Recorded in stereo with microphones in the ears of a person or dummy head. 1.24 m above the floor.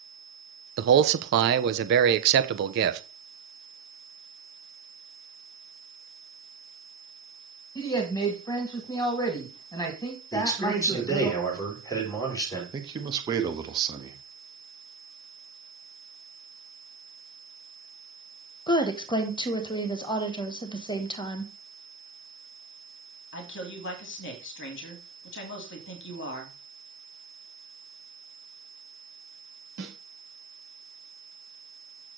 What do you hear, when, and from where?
0.8 s a man speaking: 60° right (ahead or behind), 0.7 m
7.8 s a man speaking: 20° left (ahead or behind), 1.7 m
10.3 s a man speaking: 20° left (ahead or behind), 3 m
12.7 s a man speaking: 25° right (ahead or behind), 1.2 m
18.7 s a woman speaking: 25° left (ahead or behind), 1.1 m
23.3 s a man speaking: 70° left (ahead or behind), 1.8 m
29.8 s a snare drum: 55° right (ahead or behind), 3.5 m